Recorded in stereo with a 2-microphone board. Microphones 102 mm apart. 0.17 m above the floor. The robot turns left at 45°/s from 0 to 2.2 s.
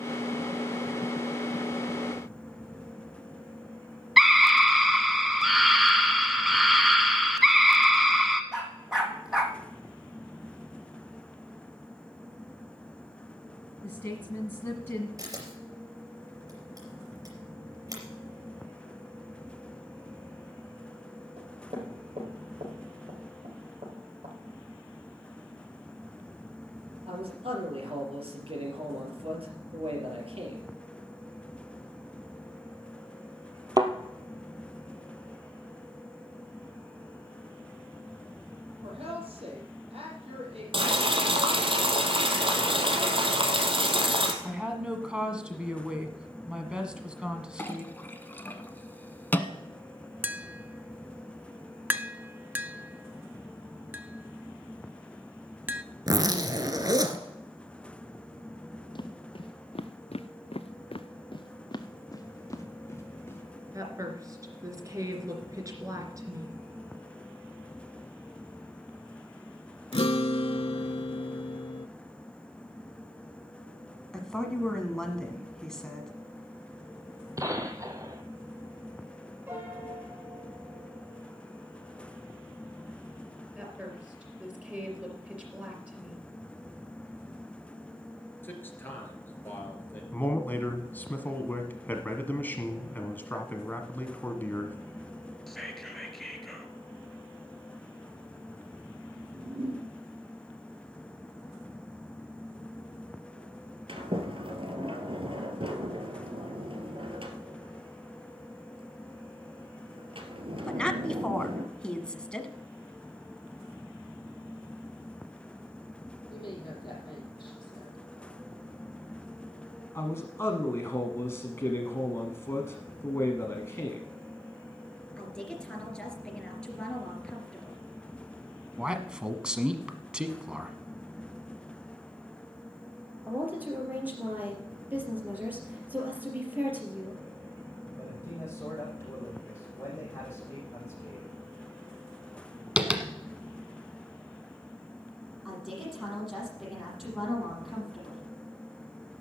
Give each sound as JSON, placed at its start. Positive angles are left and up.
{"t": 4.2, "sound": "a scream", "side_deg": 0, "distance_m": 1.0}
{"t": 8.5, "sound": "a dog barking", "side_deg": -5, "distance_m": 1.8}
{"t": 13.8, "sound": "a woman speaking", "side_deg": 20, "distance_m": 1.7}
{"t": 15.2, "sound": "a camera shutter", "side_deg": -35, "distance_m": 4.5}
{"t": 21.4, "sound": "knocking", "side_deg": -75, "distance_m": 6.0}
{"t": 27.1, "sound": "a man speaking", "side_deg": -70, "distance_m": 3.5}
{"t": 33.8, "sound": "a thud", "side_deg": -40, "distance_m": 1.5}
{"t": 38.8, "sound": "a woman speaking", "side_deg": -75, "distance_m": 5.0}
{"t": 40.7, "sound": "boiling", "side_deg": -60, "distance_m": 1.6}
{"t": 44.4, "sound": "a woman speaking", "side_deg": -10, "distance_m": 1.6}
{"t": 47.6, "sound": "a clink", "side_deg": 20, "distance_m": 1.0}
{"t": 50.2, "sound": "tapping", "side_deg": -15, "distance_m": 0.5}
{"t": 56.1, "sound": "a zipper", "side_deg": -40, "distance_m": 1.1}
{"t": 59.0, "sound": "footsteps", "side_deg": 50, "distance_m": 1.2}
{"t": 63.7, "sound": "a woman speaking", "side_deg": -35, "distance_m": 2.5}
{"t": 69.9, "sound": "a guitar", "side_deg": 70, "distance_m": 0.5}
{"t": 74.1, "sound": "a woman speaking", "side_deg": 5, "distance_m": 1.2}
{"t": 77.4, "sound": "a gunshot", "side_deg": -30, "distance_m": 1.1}
{"t": 79.5, "sound": "a piano", "side_deg": -25, "distance_m": 5.0}
{"t": 83.5, "sound": "a woman speaking", "side_deg": -15, "distance_m": 3.5}
{"t": 88.4, "sound": "a man speaking", "side_deg": 20, "distance_m": 2.5}
{"t": 90.1, "sound": "a man speaking", "side_deg": 20, "distance_m": 1.2}
{"t": 95.5, "sound": "whispering", "side_deg": 0, "distance_m": 2.5}
{"t": 99.1, "sound": "a whoosh", "side_deg": -65, "distance_m": 3.5}
{"t": 103.9, "sound": "a sliding door", "side_deg": -60, "distance_m": 1.5}
{"t": 110.7, "sound": "a woman speaking", "side_deg": 10, "distance_m": 1.1}
{"t": 116.3, "sound": "a woman speaking", "side_deg": 45, "distance_m": 6.0}
{"t": 120.0, "sound": "a man speaking", "side_deg": 25, "distance_m": 1.1}
{"t": 125.2, "sound": "a woman speaking", "side_deg": 10, "distance_m": 3.0}
{"t": 128.8, "sound": "a man speaking", "side_deg": -10, "distance_m": 1.0}
{"t": 133.3, "sound": "a woman speaking", "side_deg": -15, "distance_m": 3.5}
{"t": 138.0, "sound": "a man speaking", "side_deg": 25, "distance_m": 6.0}
{"t": 142.8, "sound": "tapping", "side_deg": -10, "distance_m": 1.2}
{"t": 145.4, "sound": "a woman speaking", "side_deg": -5, "distance_m": 6.5}